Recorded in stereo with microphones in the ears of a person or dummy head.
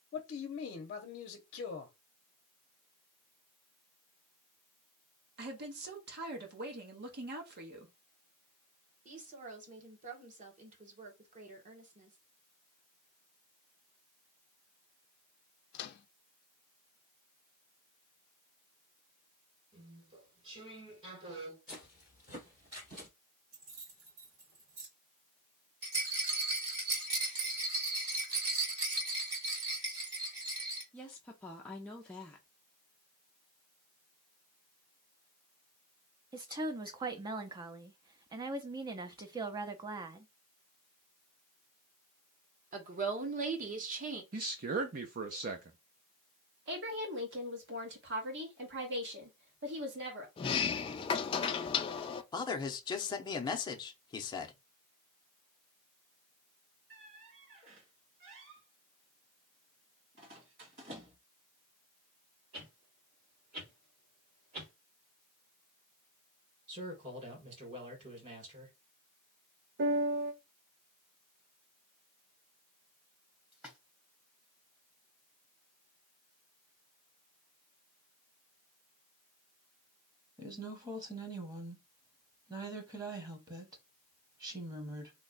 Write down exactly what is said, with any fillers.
What do you mean by the music cure? I have been so tired of waiting and looking out for you. These sorrows made him throw himself into his work with greater earnestness. Chewing apple. Yes, Papa, I know that. His tone was quite melancholy, and I was mean enough to feel rather glad. A grown lady is changed. He scared me for a second. Abraham Lincoln was born to poverty and privation, but he was never... Father has just sent me a message, he said. Sir, called out Mister Weller to his master. There's no fault in anyone. Neither could I help it, she murmured,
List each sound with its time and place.
0.1 s a man speaking: 45° left (ahead or behind), 0.8 m
5.4 s a woman speaking: 70° right (ahead or behind), 1.1 m
9.1 s a woman speaking: 50° right (ahead or behind), 1.4 m
15.7 s a microwave: 55° left (ahead or behind), 0.5 m
19.7 s chewing: 40° right (ahead or behind), 2.5 m
21.7 s footsteps: 10° right (ahead or behind), 1.7 m; by 23.1 s 35° right (ahead or behind), 2 m
23.5 s keys jangling: 70° right (ahead or behind), 2 m
25.8 s a rattle: 45° right (ahead or behind), 2.5 m
30.9 s a woman speaking: centre (ahead or behind), 0.5 m
36.3 s a woman speaking: 25° right (ahead or behind), 0.6 m
42.7 s a woman speaking: 50° right (ahead or behind), 1.1 m
44.3 s a man speaking: 50° right (ahead or behind), 0.5 m
46.7 s a woman speaking: 75° right (ahead or behind), 1.5 m
50.4 s a sliding door: 25° left (ahead or behind), 0.5 m
52.3 s a man speaking: 20° left (ahead or behind), 0.8 m
56.9 s a squeak: 65° right (ahead or behind), 1.9 m
62.5 s a whoosh: 55° right (ahead or behind), 2.0 m
66.7 s a man speaking: 45° right (ahead or behind), 2 m
69.8 s a piano: 55° right (ahead or behind), 0.5 m
73.5 s a splash: 10° right (ahead or behind), 1.1 m
80.4 s a woman speaking: 25° right (ahead or behind), 1.2 m